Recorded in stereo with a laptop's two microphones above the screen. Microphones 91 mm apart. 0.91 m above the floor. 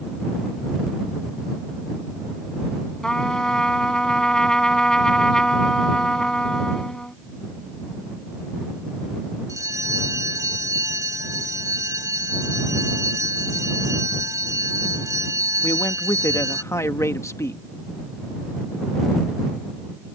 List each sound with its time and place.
3.0 s a trumpet: 10° left (ahead or behind)
9.5 s a bell: 35° right (ahead or behind)
15.6 s a man speaking: 35° left (ahead or behind)